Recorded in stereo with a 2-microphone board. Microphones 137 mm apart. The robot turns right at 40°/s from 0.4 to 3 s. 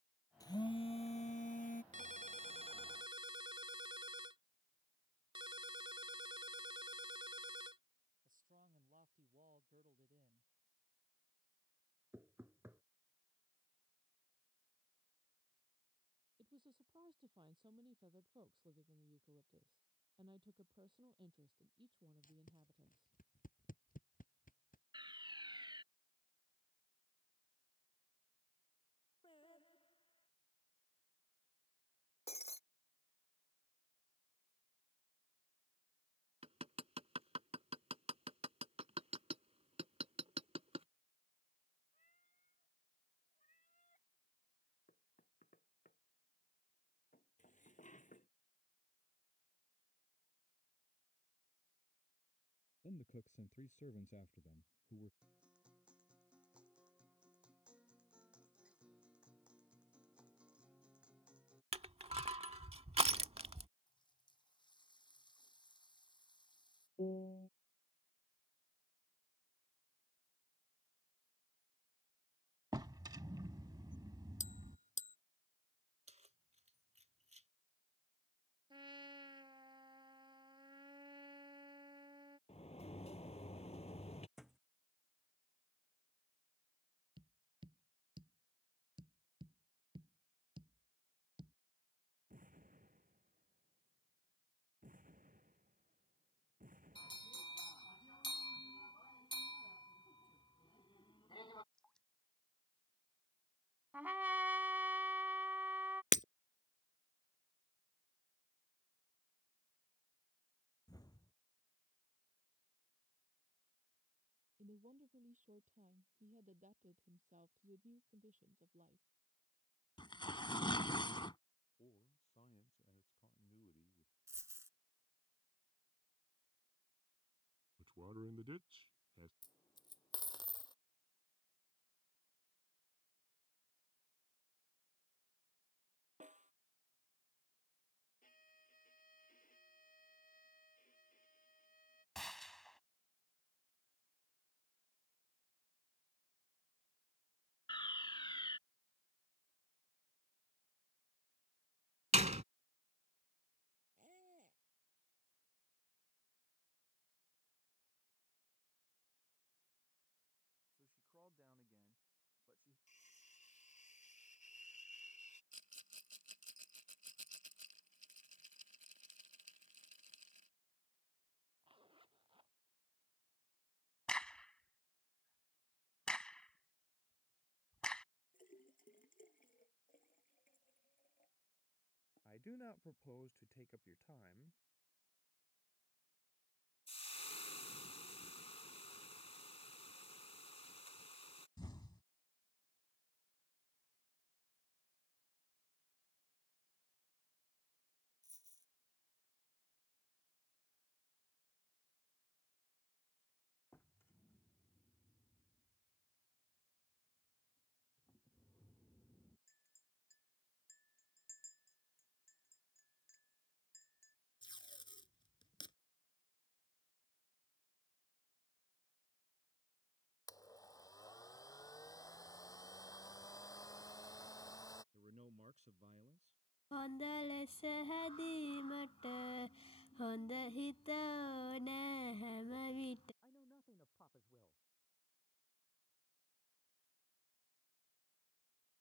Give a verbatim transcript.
A strong and lofty wall girdled it in. It was a surprise to find so many feathered folks living in the eucalyptus, and I took a personal interest in each one of the inhabitants. Then the cook sent three servants after them, who were In a wonderfully short time, he had adapted himself to the new conditions of life. Or science and its continuity with... Much water in the ditch has... So she crawled down again, but she... I do not propose to take up your time. There were no marks of violence. Honda lesa hadimata, Honda hito na hamavita. I know nothing of Papa's will.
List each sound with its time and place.
0.4 s a phone buzzing: 25° left; by 1.8 s 85° left
1.9 s a ringtone: 85° right; by 7.8 s 40° right
8.2 s a man speaking: 80° right
12.1 s knocking: 15° right (ahead or behind)
16.4 s a woman speaking: 35° right (ahead or behind)
22.2 s tape being pulled: 80° left
24.9 s a fire alarm: 30° right (ahead or behind)
29.2 s singing: 40° left (ahead or behind)
32.3 s breaking glass: 50° left (ahead or behind)
36.4 s hammering: 50° right (ahead or behind)
41.9 s a cat meowing: 65° left (ahead or behind)
44.9 s knocking: 85° left
47.4 s dishes clattering: 65° left (ahead or behind)
52.8 s a man speaking: 65° left (ahead or behind)
55.2 s a guitar: 10° right (ahead or behind)
61.7 s crushing: 50° right (ahead or behind)
63.9 s a running tap: 35° left (ahead or behind)
67.0 s a piano: 75° left (ahead or behind)
72.7 s a drawer: 30° right (ahead or behind)
74.4 s a bell: 60° left (ahead or behind)
76.1 s keys jangling: 55° right (ahead or behind)
78.7 s a trumpet: 35° right (ahead or behind)
82.5 s a sliding door: 50° left (ahead or behind)
84.4 s a thud: 5° right (ahead or behind)
87.2 s tapping: 40° right (ahead or behind)
92.3 s an explosion: 80° right
97.0 s a bell: 35° left (ahead or behind)
101.7 s dripping: 5° left (ahead or behind)
103.9 s a trumpet: 10° right (ahead or behind)
106.1 s breaking glass: 65° left (ahead or behind)
110.9 s an explosion: 25° left (ahead or behind)
114.6 s a woman speaking: 65° right (ahead or behind)
120.0 s tearing paper: 35° left (ahead or behind)
121.8 s a man speaking: 55° left (ahead or behind)
124.3 s a dropped coin: 20° right (ahead or behind)
127.8 s a man speaking: 40° right (ahead or behind)
129.4 s a dropped coin: 35° left (ahead or behind)
136.2 s a snare drum: 60° right (ahead or behind)
138.2 s a violin: 85° left
142.2 s a gunshot: 5° left (ahead or behind)
147.7 s a fire alarm: 35° left (ahead or behind)
152.1 s a door slam: 55° right (ahead or behind)
154.0 s a squeak: 70° right (ahead or behind)
160.7 s a man speaking: 10° right (ahead or behind)
162.9 s cutlery clinking: 60° left (ahead or behind)
165.5 s a rattle: 60° right (ahead or behind)
171.6 s a zipper: 40° right (ahead or behind)
174.1 s a crack: 5° left (ahead or behind)
178.3 s a splash: 80° left
182.2 s a man speaking: 20° left (ahead or behind)
186.9 s frying: 45° left (ahead or behind)
191.6 s an explosion: 30° left (ahead or behind)
198.2 s a dropped coin: 30° right (ahead or behind)
203.7 s a drawer: 15° left (ahead or behind)
209.5 s a clink: 20° left (ahead or behind)
214.4 s tape being pulled: 35° left (ahead or behind)
220.3 s a blender: 25° left (ahead or behind)
224.9 s a man speaking: 55° right (ahead or behind)
226.7 s singing: 45° left (ahead or behind)
233.2 s a man speaking: 20° left (ahead or behind)